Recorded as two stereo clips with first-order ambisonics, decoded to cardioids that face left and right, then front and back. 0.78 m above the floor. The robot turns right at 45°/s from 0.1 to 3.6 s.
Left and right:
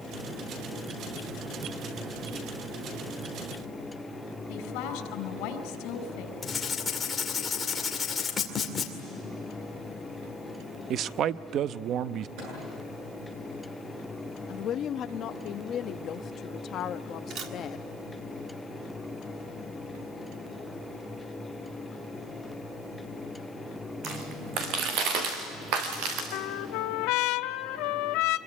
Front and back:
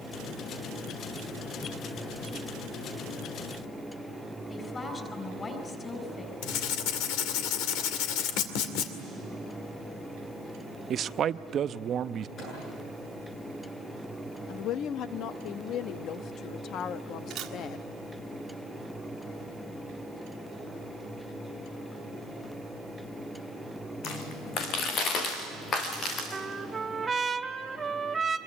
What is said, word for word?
They flashed on the white still face. A swipe does warm me. And William had not been really loath to retire at once to bed.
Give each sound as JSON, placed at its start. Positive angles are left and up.
{"t": 4.5, "sound": "a woman speaking", "azimuth_deg": 70, "distance_m": 4.0}
{"t": 6.4, "sound": "writing", "azimuth_deg": 15, "distance_m": 2.5}
{"t": 10.9, "sound": "a man speaking", "azimuth_deg": -125, "distance_m": 0.6}
{"t": 12.4, "sound": "a microwave", "azimuth_deg": -55, "distance_m": 8.5}
{"t": 14.5, "sound": "a woman speaking", "azimuth_deg": 40, "distance_m": 0.8}
{"t": 17.3, "sound": "a camera shutter", "azimuth_deg": -130, "distance_m": 1.6}
{"t": 24.0, "sound": "footsteps", "azimuth_deg": -40, "distance_m": 3.0}
{"t": 26.3, "sound": "a trumpet", "azimuth_deg": 105, "distance_m": 1.0}